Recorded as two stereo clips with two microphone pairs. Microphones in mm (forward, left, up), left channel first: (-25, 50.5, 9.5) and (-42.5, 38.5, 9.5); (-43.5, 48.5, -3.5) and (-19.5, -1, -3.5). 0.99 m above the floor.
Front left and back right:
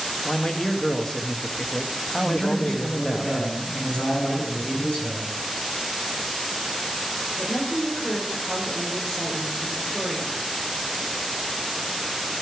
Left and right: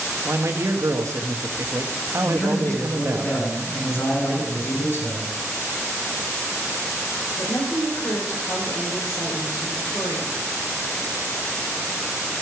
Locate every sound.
0.2 s a man speaking: 35° right, 1.3 m
2.2 s a man speaking: 75° left, 6 m
7.4 s a woman speaking: 110° left, 5 m